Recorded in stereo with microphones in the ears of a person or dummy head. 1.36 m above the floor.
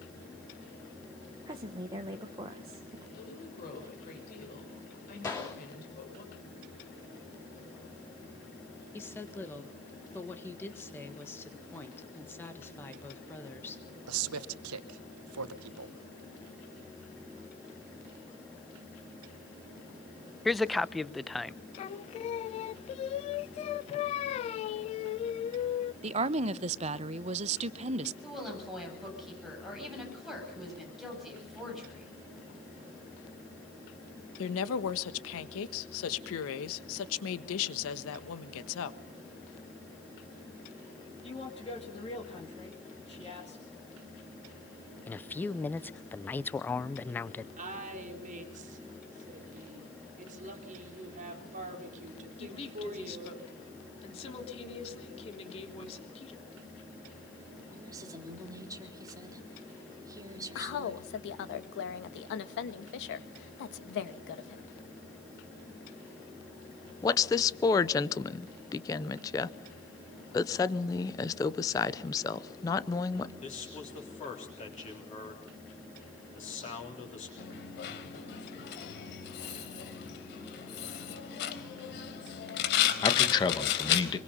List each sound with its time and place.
1.5 s a woman speaking: 20° right (ahead or behind), 1.2 m
3.1 s a woman speaking: 50° left (ahead or behind), 5.5 m
5.2 s a gunshot: 20° left (ahead or behind), 3 m
8.9 s a woman speaking: 10° left (ahead or behind), 1.6 m
14.1 s a man speaking: 80° right, 1.0 m
20.4 s a man speaking: 5° left (ahead or behind), 0.6 m
21.8 s singing: 35° left (ahead or behind), 0.5 m
26.0 s a woman speaking: 30° right (ahead or behind), 0.8 m
28.2 s a woman speaking: centre (ahead or behind), 8.5 m
34.4 s a woman speaking: 75° left (ahead or behind), 1.4 m
41.2 s a man speaking: 30° left (ahead or behind), 2 m
45.1 s a man speaking: 10° left (ahead or behind), 0.6 m
47.6 s a woman speaking: 40° right (ahead or behind), 4 m
52.4 s a woman speaking: 30° left (ahead or behind), 3.5 m
57.7 s a woman speaking: 20° right (ahead or behind), 3.5 m
60.5 s a woman speaking: 65° left (ahead or behind), 1.4 m
67.0 s a woman speaking: 15° left (ahead or behind), 0.9 m
73.4 s a man speaking: 35° left (ahead or behind), 3.5 m
77.4 s a dropped coin: 60° left (ahead or behind), 3.5 m
83.0 s a man speaking: 25° left (ahead or behind), 1.5 m